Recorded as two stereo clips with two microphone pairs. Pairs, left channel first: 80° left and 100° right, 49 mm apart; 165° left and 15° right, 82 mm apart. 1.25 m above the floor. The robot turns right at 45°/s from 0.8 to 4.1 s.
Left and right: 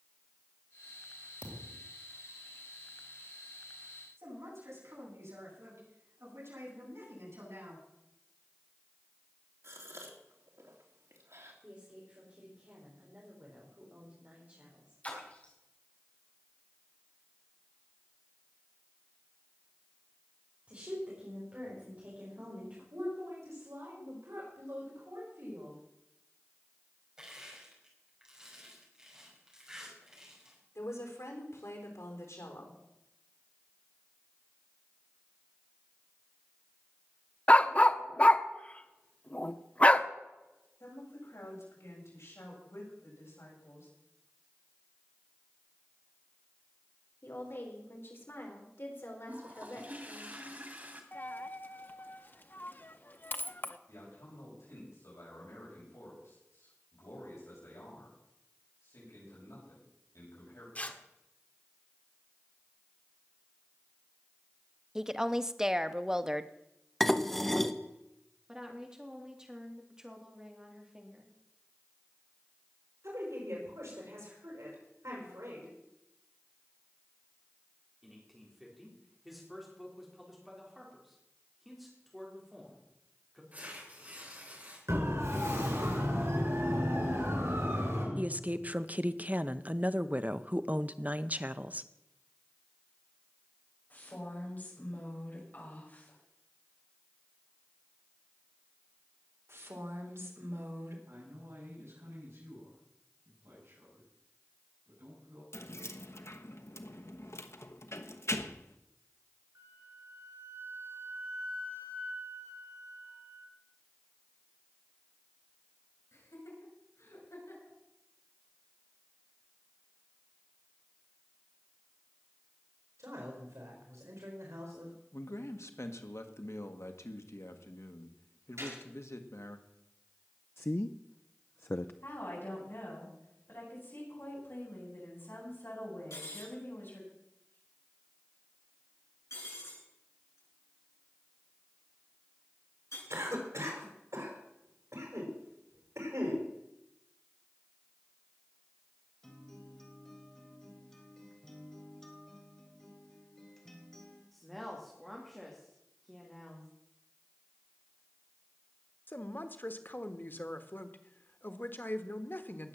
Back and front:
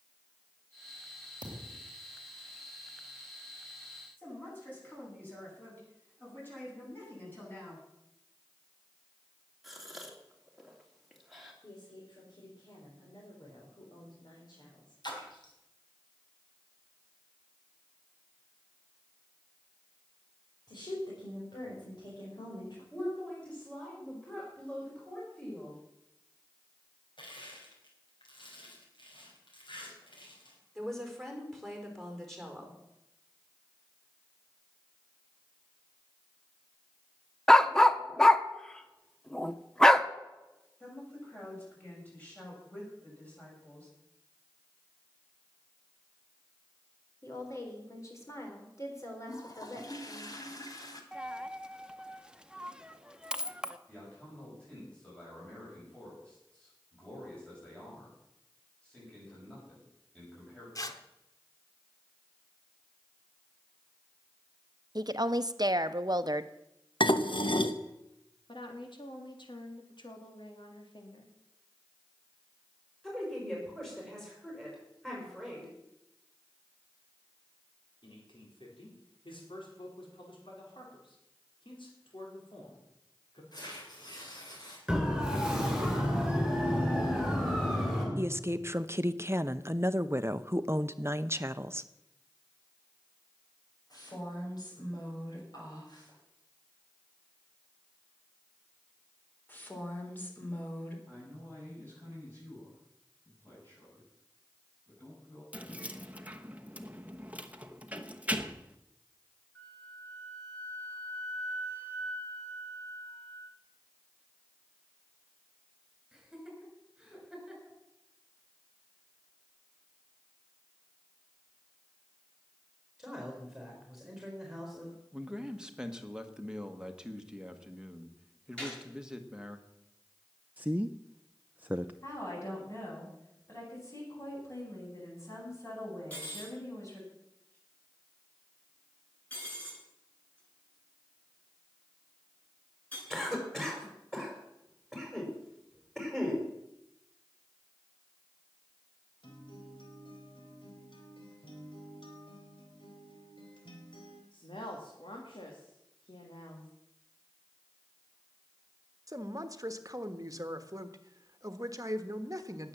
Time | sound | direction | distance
1.4 | a thud | 45° right | 3 m
4.2 | a man speaking | 125° right | 9.5 m
9.6 | a gasp | 100° right | 3 m
11.6 | a woman speaking | 155° right | 5 m
15.0 | a splash | 140° left | 4.5 m
20.7 | a woman speaking | 160° right | 5.5 m
22.9 | a woman speaking | 120° right | 5 m
27.2 | crushing | straight behind | 5.5 m
30.8 | a woman speaking | 80° left | 5 m
37.5 | a dog barking | 90° left | 0.8 m
40.8 | a woman speaking | 95° left | 8 m
47.2 | a woman speaking | 115° left | 4 m
49.3 | a toilet flushing | 155° right | 2.5 m
51.1 | a dropped coin | 60° left | 0.8 m
53.9 | a man speaking | 90° left | 8 m
60.8 | tearing paper | 130° left | 1.3 m
65.0 | a woman speaking | 30° right | 0.8 m
67.0 | dishes clattering | 165° left | 0.9 m
68.5 | a woman speaking | 175° right | 3 m
73.0 | a woman speaking | 105° right | 6.5 m
78.0 | a man speaking | 170° left | 4.5 m
83.5 | tearing paper | 160° right | 6.5 m
84.9 | a siren | 100° right | 7.5 m
88.2 | a woman speaking | 60° right | 0.7 m
93.9 | a woman speaking | 130° left | 6.5 m
99.5 | a woman speaking | 125° right | 4 m
101.1 | a man speaking | 130° right | 7.5 m
105.5 | keys jangling | 60° left | 1.0 m
109.5 | a flute | 125° right | 2 m
116.1 | laughter | 70° left | 8.5 m
123.0 | a man speaking | 100° right | 4 m
125.1 | a man speaking | 65° left | 1.6 m
128.6 | a gunshot | 115° right | 7.5 m
130.6 | a man speaking | 50° left | 0.6 m
132.0 | a woman speaking | 115° left | 9.5 m
136.1 | cutlery clinking | 95° left | 9.5 m
143.1 | a cough | 105° right | 5.5 m
149.2 | a guitar | 155° left | 4 m
154.3 | a woman speaking | 165° left | 2.5 m
159.1 | a man speaking | 30° left | 1.3 m